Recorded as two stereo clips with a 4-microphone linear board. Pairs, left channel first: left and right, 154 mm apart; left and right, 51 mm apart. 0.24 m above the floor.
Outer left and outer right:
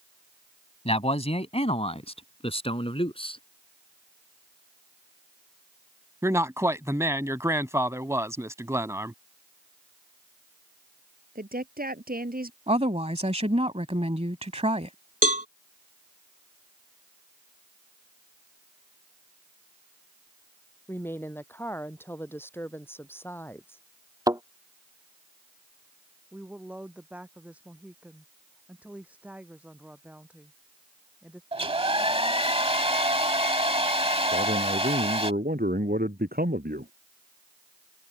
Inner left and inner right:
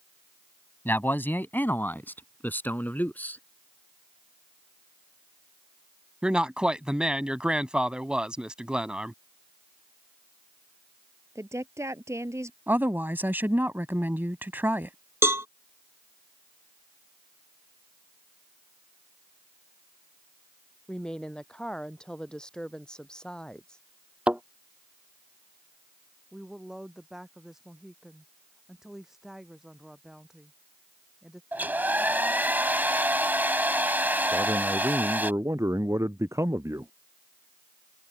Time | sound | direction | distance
0.8 | a man speaking | 45° left (ahead or behind) | ?
6.2 | a man speaking | 20° right (ahead or behind) | ?
11.3 | a woman speaking | 75° right (ahead or behind) | ?
12.7 | a woman speaking | 45° right (ahead or behind) | ?
15.2 | a cowbell | 60° right (ahead or behind) | ?
20.9 | a woman speaking | 15° left (ahead or behind) | ?
24.3 | a thud | 25° right (ahead or behind) | ?
26.3 | a woman speaking | 10° right (ahead or behind) | ?
31.5 | a hair dryer | 40° right (ahead or behind) | ?
34.3 | a man speaking | 85° right | ?